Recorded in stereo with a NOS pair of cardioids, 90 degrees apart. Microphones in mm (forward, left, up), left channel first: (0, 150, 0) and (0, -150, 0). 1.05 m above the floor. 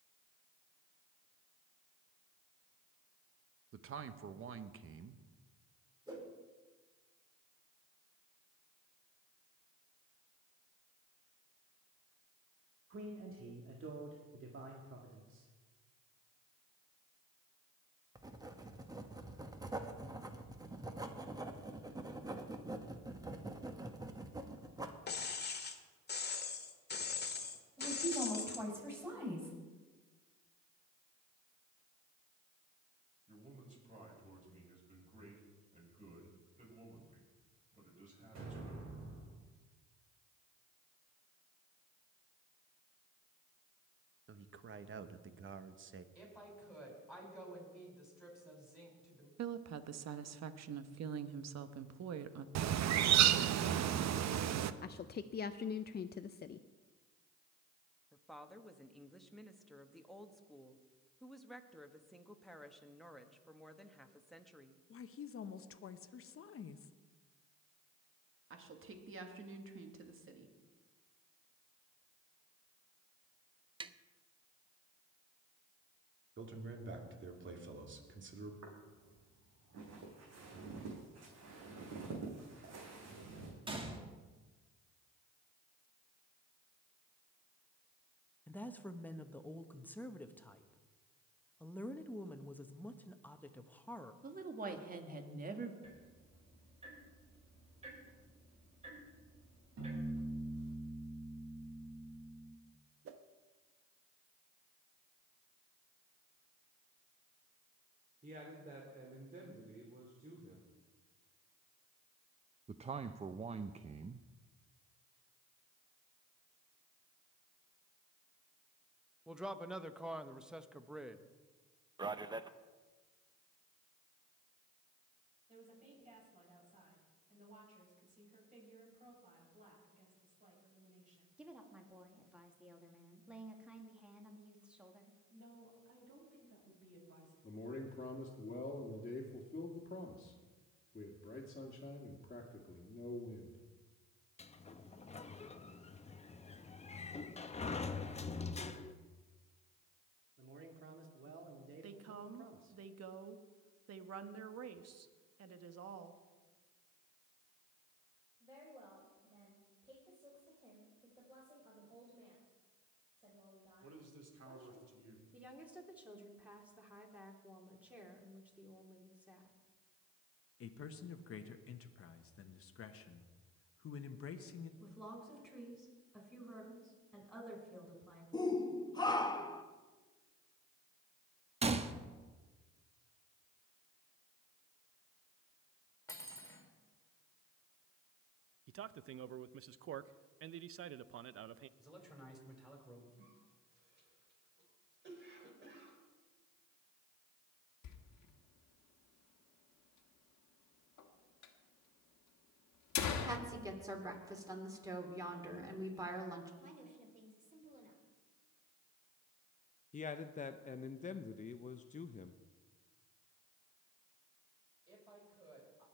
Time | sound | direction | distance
3.7 | a man speaking | 50° right | 1.0 m
6.1 | a whoosh | 15° right | 6.5 m
12.9 | a man speaking | 45° right | 1.8 m
18.1 | writing | 15° right | 1.3 m
25.1 | breaking glass | 35° left | 1.5 m
27.8 | a woman speaking | 10° right | 7 m
33.3 | a man speaking | 25° right | 6.5 m
38.4 | an explosion | 65° right | 6.5 m
44.3 | a man speaking | 45° right | 1.1 m
46.1 | a woman speaking | straight ahead | 5 m
49.4 | a woman speaking | 60° right | 1.1 m
52.5 | a bird | 65° right | 0.7 m
54.8 | a woman speaking | 35° left | 0.5 m
58.1 | a woman speaking | straight ahead | 1.2 m
64.9 | a woman speaking | 50° left | 0.8 m
68.5 | a woman speaking | 45° right | 2 m
73.8 | tapping | 20° right | 0.6 m
76.4 | a man speaking | 40° right | 2.5 m
78.6 | footsteps | 60° right | 4.5 m
83.7 | a gunshot | 20° right | 2 m
88.5 | a woman speaking | 5° left | 1.1 m
94.2 | a woman speaking | 30° right | 1.7 m
95.8 | ticking | 20° right | 6 m
99.8 | a piano | 55° right | 5 m
103.0 | a whoosh | 50° right | 1.0 m
108.2 | a man speaking | 25° right | 2.5 m
112.7 | a man speaking | 20° right | 0.5 m
119.3 | a man speaking | straight ahead | 0.9 m
122.0 | a man speaking | 15° right | 0.8 m
125.5 | a woman speaking | 25° right | 7.5 m
131.4 | a woman speaking | 5° right | 1.8 m
135.3 | a woman speaking | 55° right | 7 m
137.4 | a man speaking | 25° left | 1.9 m
144.4 | a sliding door | 25° left | 0.7 m
150.4 | a man speaking | 45° right | 2 m
151.8 | a woman speaking | 60° right | 1.2 m
158.4 | a woman speaking | 15° right | 4 m
163.8 | a man speaking | 60° right | 3.5 m
165.3 | a woman speaking | 5° right | 2 m
170.6 | a man speaking | 50° left | 1.0 m
174.8 | a woman speaking | straight ahead | 5 m
178.3 | a shout | 15° left | 1.1 m
181.6 | a gunshot | 20° right | 0.9 m
186.1 | cutlery clinking | 10° left | 2.5 m
188.7 | a man speaking | 50° right | 0.5 m
191.8 | a man speaking | straight ahead | 4.5 m
193.2 | a cough | 40° right | 4.5 m
197.8 | a door slam | 70° left | 1.4 m
203.2 | a woman speaking | 10° right | 2.5 m
206.6 | a woman speaking | 25° right | 3.5 m
209.9 | a man speaking | 25° left | 0.6 m
214.9 | a woman speaking | 15° right | 5 m